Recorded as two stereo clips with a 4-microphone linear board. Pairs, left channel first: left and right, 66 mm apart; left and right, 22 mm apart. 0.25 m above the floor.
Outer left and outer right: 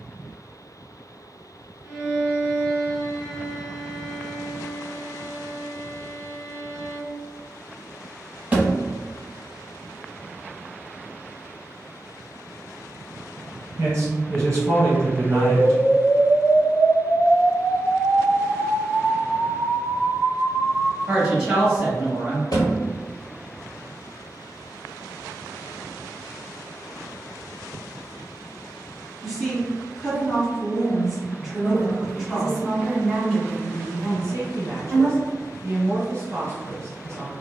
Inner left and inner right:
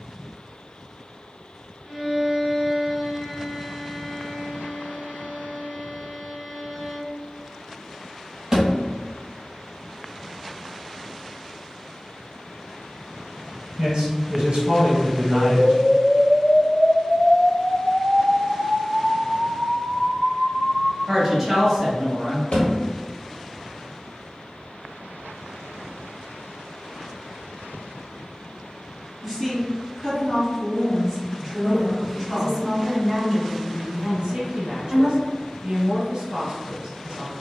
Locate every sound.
1.8 s a violin: centre (ahead or behind), 0.8 m
8.5 s a thud: 20° right (ahead or behind), 0.7 m
13.8 s a man speaking: 35° right (ahead or behind), 1.2 m
15.3 s an explosion: 25° right (ahead or behind), 1.7 m
21.1 s a woman speaking: 5° right (ahead or behind), 1.0 m
22.5 s a thud: 85° left, 1.2 m
29.2 s a woman speaking: 5° left (ahead or behind), 1.4 m
31.6 s a woman speaking: 10° left (ahead or behind), 1.5 m
34.1 s a woman speaking: 35° right (ahead or behind), 1.3 m